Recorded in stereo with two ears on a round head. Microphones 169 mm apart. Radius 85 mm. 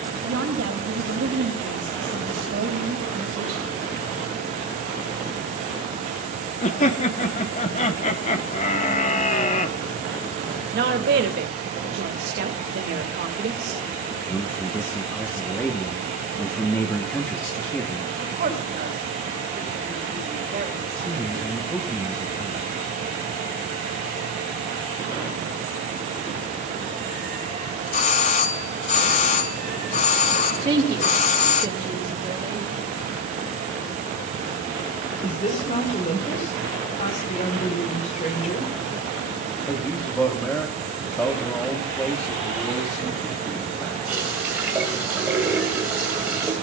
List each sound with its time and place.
0.2 s a woman speaking: 85° right, 5.5 m
6.6 s laughter: 40° left (ahead or behind), 1.0 m
10.7 s a woman speaking: 55° right (ahead or behind), 2 m
14.1 s a man speaking: 10° left (ahead or behind), 1.1 m
18.2 s a woman speaking: 45° right (ahead or behind), 6.5 m
21.0 s a man speaking: 10° left (ahead or behind), 1.6 m
27.9 s a doorbell: 40° left (ahead or behind), 0.5 m
30.6 s a woman speaking: 30° right (ahead or behind), 2 m
35.2 s a woman speaking: 40° left (ahead or behind), 4 m
39.7 s a man speaking: 10° left (ahead or behind), 3 m
44.1 s a running tap: 10° right (ahead or behind), 4.5 m